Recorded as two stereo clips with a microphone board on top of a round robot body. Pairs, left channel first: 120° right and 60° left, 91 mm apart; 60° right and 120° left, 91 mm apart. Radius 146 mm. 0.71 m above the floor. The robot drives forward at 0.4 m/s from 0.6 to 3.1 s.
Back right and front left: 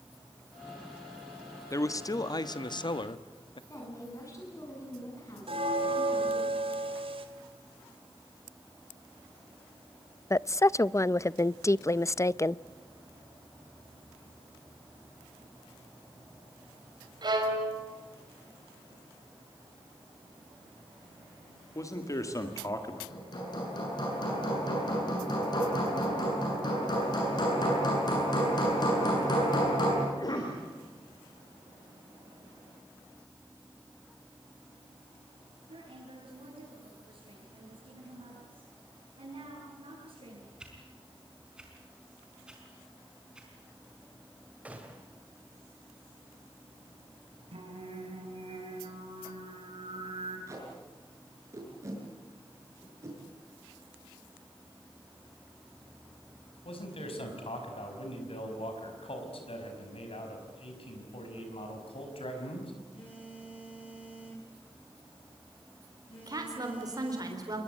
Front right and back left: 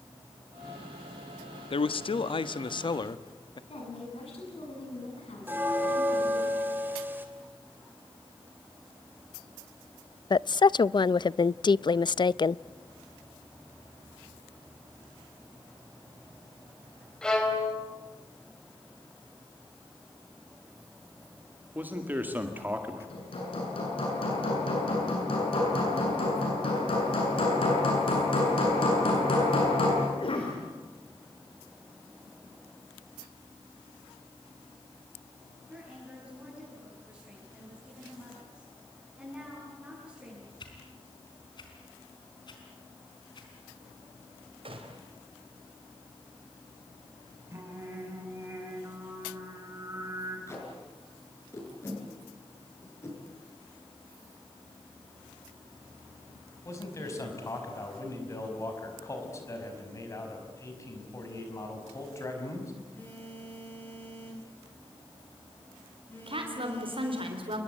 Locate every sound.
1.7 s a man speaking: 65° right, 1.2 m; by 3.6 s 95° right, 1.1 m
3.7 s a woman speaking: 65° right, 9.5 m
5.5 s a bell: 50° left, 2.5 m
10.3 s a woman speaking: 70° right, 0.6 m
17.2 s a violin: 20° left, 4.5 m
21.8 s a man speaking: 170° right, 2 m
23.1 s hammering: 80° right, 8.5 m
30.1 s a cough: 75° right, 3.5 m
35.7 s a woman speaking: 40° left, 7.5 m
40.6 s a whoosh: 20° right, 4 m
44.6 s a gunshot: 135° left, 4 m
47.5 s singing: 60° left, 4.5 m
50.5 s tape being pulled: straight ahead, 6.5 m
56.6 s a man speaking: 120° right, 5.5 m
62.9 s a phone buzzing: 130° right, 9.5 m
66.3 s a woman speaking: 105° left, 3.5 m